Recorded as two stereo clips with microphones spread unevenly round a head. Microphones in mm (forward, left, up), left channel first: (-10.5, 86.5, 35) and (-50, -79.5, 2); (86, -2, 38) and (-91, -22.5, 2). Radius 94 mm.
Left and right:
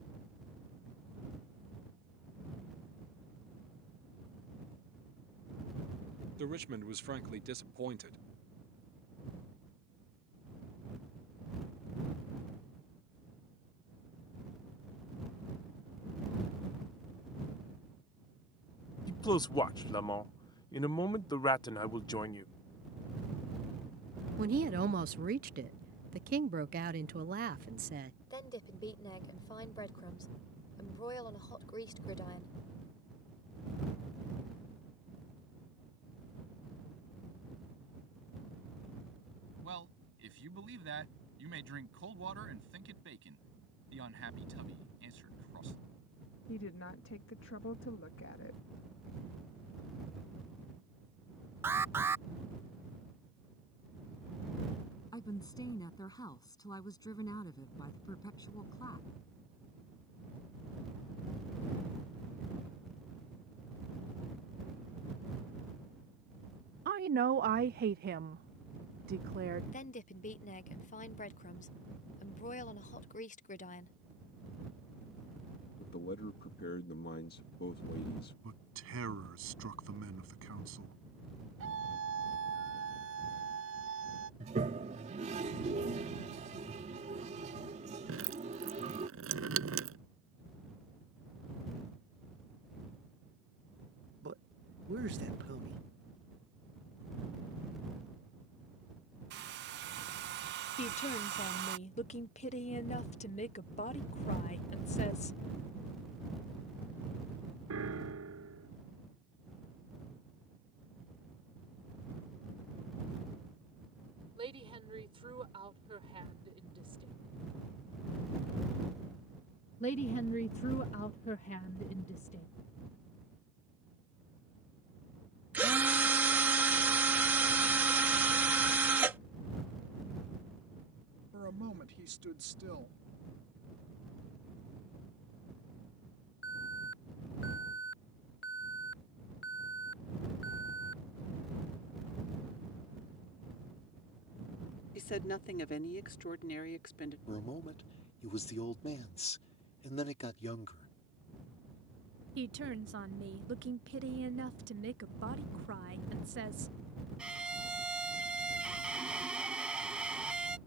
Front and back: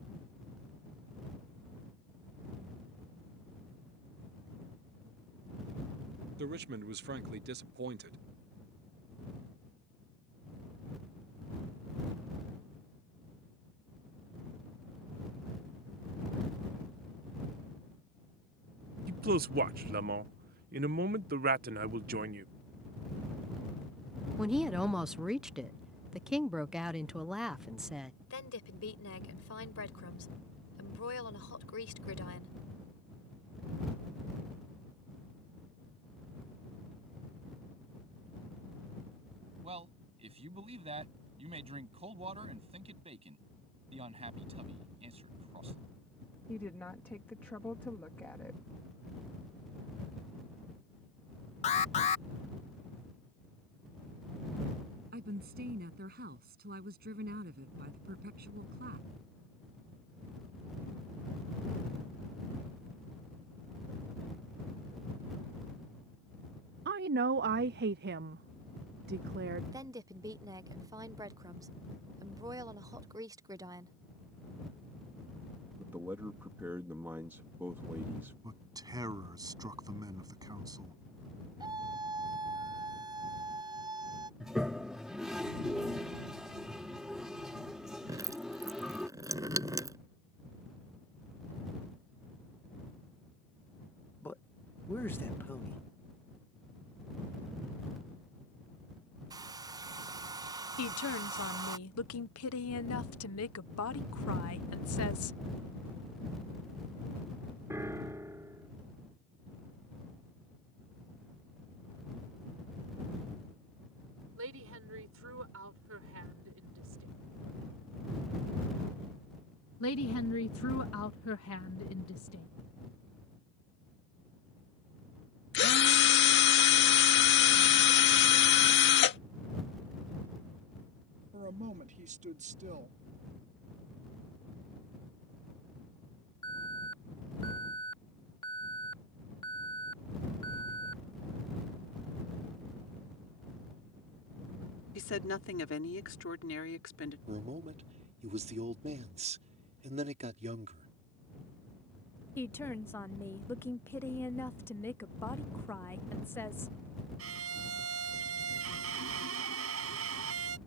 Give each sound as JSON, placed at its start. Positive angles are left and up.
{"t": 6.4, "sound": "a man speaking", "azimuth_deg": -135}
{"t": 19.1, "sound": "a man speaking", "azimuth_deg": 140}
{"t": 24.4, "sound": "a woman speaking", "azimuth_deg": -75}
{"t": 28.3, "sound": "a woman speaking", "azimuth_deg": 5}
{"t": 39.6, "sound": "a man speaking", "azimuth_deg": -115}
{"t": 46.5, "sound": "a woman speaking", "azimuth_deg": 85}
{"t": 51.6, "sound": "an alarm", "azimuth_deg": -20}
{"t": 55.1, "sound": "a woman speaking", "azimuth_deg": 145}
{"t": 66.8, "sound": "a woman speaking", "azimuth_deg": -140}
{"t": 69.7, "sound": "a woman speaking", "azimuth_deg": 110}
{"t": 75.8, "sound": "a man speaking", "azimuth_deg": 105}
{"t": 78.4, "sound": "a man speaking", "azimuth_deg": -100}
{"t": 81.6, "sound": "a scream", "azimuth_deg": -105}
{"t": 84.4, "sound": "a toilet flushing", "azimuth_deg": -65}
{"t": 88.1, "sound": "dripping", "azimuth_deg": -100}
{"t": 94.2, "sound": "a man speaking", "azimuth_deg": -70}
{"t": 99.3, "sound": "a hair dryer", "azimuth_deg": -100}
{"t": 100.8, "sound": "a woman speaking", "azimuth_deg": 20}
{"t": 107.7, "sound": "a piano", "azimuth_deg": -95}
{"t": 114.4, "sound": "a woman speaking", "azimuth_deg": -165}
{"t": 119.8, "sound": "a woman speaking", "azimuth_deg": 20}
{"t": 125.5, "sound": "a drill", "azimuth_deg": -20}
{"t": 131.3, "sound": "a woman speaking", "azimuth_deg": -120}
{"t": 136.4, "sound": "an alarm", "azimuth_deg": 70}
{"t": 144.9, "sound": "a woman speaking", "azimuth_deg": 30}
{"t": 147.3, "sound": "a man speaking", "azimuth_deg": 130}
{"t": 152.4, "sound": "a woman speaking", "azimuth_deg": -70}
{"t": 157.2, "sound": "a violin", "azimuth_deg": 170}